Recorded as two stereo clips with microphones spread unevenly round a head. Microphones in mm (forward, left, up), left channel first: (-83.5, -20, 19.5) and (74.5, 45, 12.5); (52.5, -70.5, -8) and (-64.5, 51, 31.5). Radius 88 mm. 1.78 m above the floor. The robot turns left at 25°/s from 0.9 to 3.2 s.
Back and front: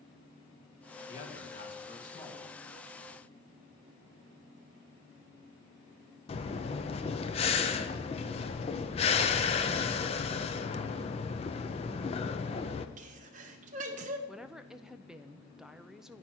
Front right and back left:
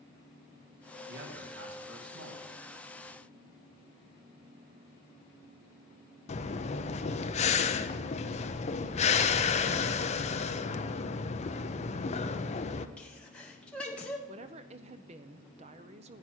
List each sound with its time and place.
1.1 s a man speaking: 160° left, 2.5 m; by 2.6 s 120° left, 2.5 m
6.3 s breathing: 105° right, 0.6 m
13.0 s a sneeze: 50° left, 0.7 m
14.3 s a woman speaking: 110° left, 0.6 m